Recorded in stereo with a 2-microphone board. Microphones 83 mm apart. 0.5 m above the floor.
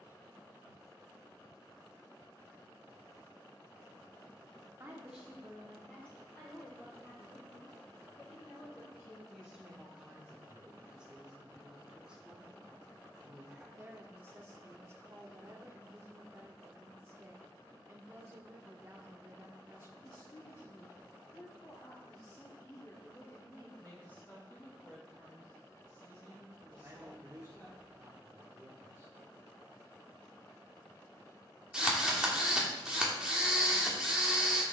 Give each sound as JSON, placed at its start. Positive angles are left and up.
{"t": 4.8, "sound": "a woman speaking", "side_deg": -25, "distance_m": 0.7}
{"t": 9.3, "sound": "a woman speaking", "side_deg": -10, "distance_m": 0.9}
{"t": 13.8, "sound": "a woman speaking", "side_deg": -30, "distance_m": 0.8}
{"t": 20.0, "sound": "a woman speaking", "side_deg": 30, "distance_m": 1.1}
{"t": 23.8, "sound": "a woman speaking", "side_deg": 20, "distance_m": 2.0}
{"t": 26.8, "sound": "a man speaking", "side_deg": -30, "distance_m": 1.3}
{"t": 31.7, "sound": "a drill", "side_deg": -10, "distance_m": 1.0}